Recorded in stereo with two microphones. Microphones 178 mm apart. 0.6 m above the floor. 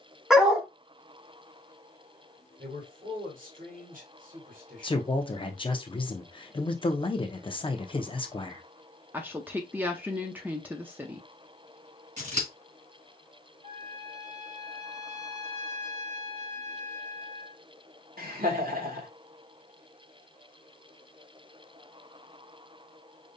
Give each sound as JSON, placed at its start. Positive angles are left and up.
{"t": 0.3, "sound": "a dog barking", "side_deg": 0, "distance_m": 1.0}
{"t": 2.6, "sound": "a man speaking", "side_deg": -55, "distance_m": 1.9}
{"t": 4.8, "sound": "a man speaking", "side_deg": 30, "distance_m": 0.8}
{"t": 9.1, "sound": "a woman speaking", "side_deg": -10, "distance_m": 0.6}
{"t": 12.2, "sound": "scissors", "side_deg": -45, "distance_m": 2.5}
{"t": 13.6, "sound": "a trumpet", "side_deg": -45, "distance_m": 2.0}
{"t": 18.2, "sound": "laughter", "side_deg": -60, "distance_m": 1.5}